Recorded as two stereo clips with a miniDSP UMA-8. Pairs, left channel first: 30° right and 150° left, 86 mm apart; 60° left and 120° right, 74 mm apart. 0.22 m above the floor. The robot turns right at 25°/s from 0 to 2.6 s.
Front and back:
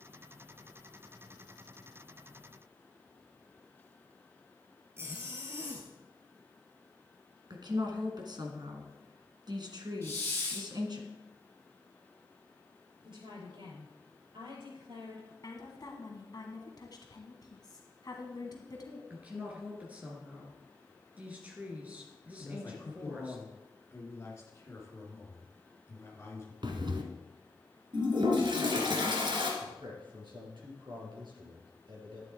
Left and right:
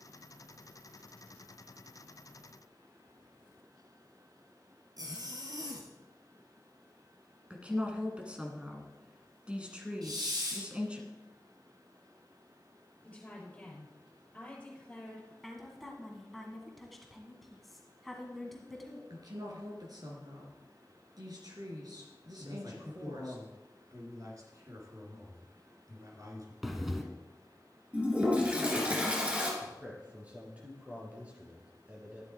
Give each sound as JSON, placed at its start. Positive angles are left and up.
{"t": 5.0, "sound": "a zipper", "azimuth_deg": -150, "distance_m": 2.0}
{"t": 7.5, "sound": "a woman speaking", "azimuth_deg": 170, "distance_m": 2.0}
{"t": 10.0, "sound": "a hiss", "azimuth_deg": -95, "distance_m": 4.5}
{"t": 13.0, "sound": "a woman speaking", "azimuth_deg": 135, "distance_m": 5.5}
{"t": 15.4, "sound": "a woman speaking", "azimuth_deg": -25, "distance_m": 1.8}
{"t": 19.1, "sound": "a woman speaking", "azimuth_deg": -140, "distance_m": 3.0}
{"t": 22.4, "sound": "a man speaking", "azimuth_deg": -85, "distance_m": 3.0}
{"t": 26.6, "sound": "breathing", "azimuth_deg": 155, "distance_m": 1.3}
{"t": 27.9, "sound": "a toilet flushing", "azimuth_deg": 170, "distance_m": 2.5}
{"t": 29.6, "sound": "a man speaking", "azimuth_deg": 170, "distance_m": 4.0}